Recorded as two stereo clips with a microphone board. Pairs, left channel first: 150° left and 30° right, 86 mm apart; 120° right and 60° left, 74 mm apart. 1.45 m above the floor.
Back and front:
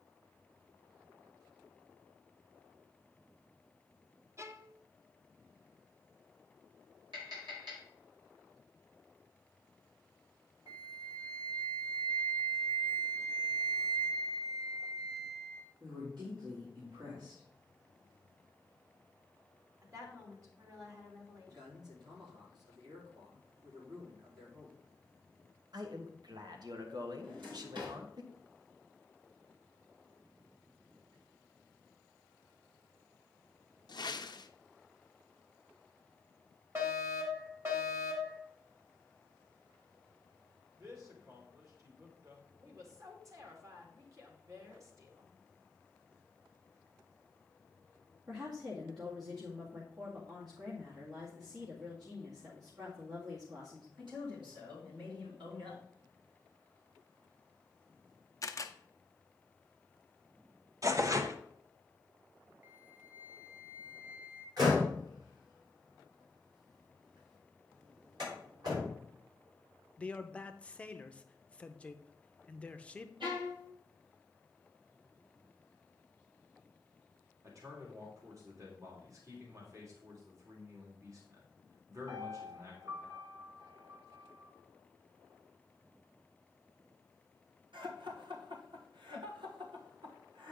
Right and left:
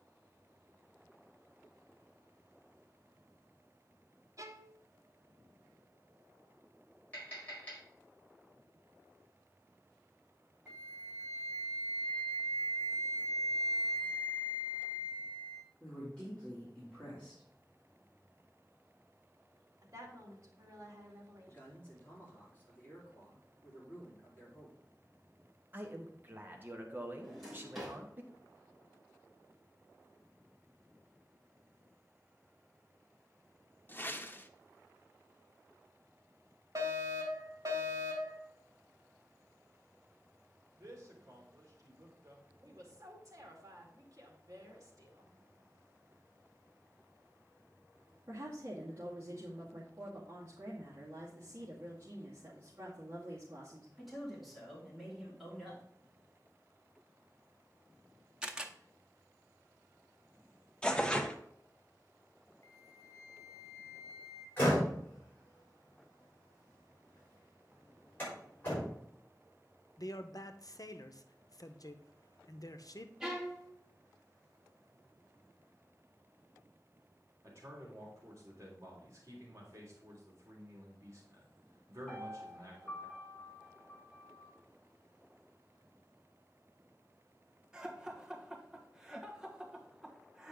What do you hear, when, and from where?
4.4 s a violin: 20° left, 0.7 m
7.1 s tapping: 55° right, 5 m
10.7 s a flute: 10° right, 3 m
15.8 s a woman speaking: 50° right, 3.5 m
19.8 s a woman speaking: 15° left, 2.5 m
21.5 s a man speaking: 60° right, 4 m
25.7 s a man speaking: straight ahead, 1.2 m
27.2 s a drawer: 30° right, 4 m
33.9 s a whoosh: 175° left, 0.6 m
36.8 s a fire alarm: 20° left, 3 m
40.8 s a man speaking: 15° left, 2.5 m
42.6 s a woman speaking: 20° left, 2 m
48.3 s a woman speaking: 5° left, 2 m
54.0 s a man speaking: 30° right, 4.5 m
58.4 s a camera shutter: 135° left, 0.7 m
60.8 s tearing paper: 50° right, 0.7 m
62.6 s a flute: 100° right, 0.9 m
64.6 s a door slam: 60° right, 5 m
70.0 s a man speaking: 140° right, 0.7 m
73.2 s a violin: 25° right, 2.5 m
77.4 s a man speaking: 15° left, 2.5 m
82.1 s a piano: 55° right, 2.5 m
87.7 s laughter: 20° right, 1.2 m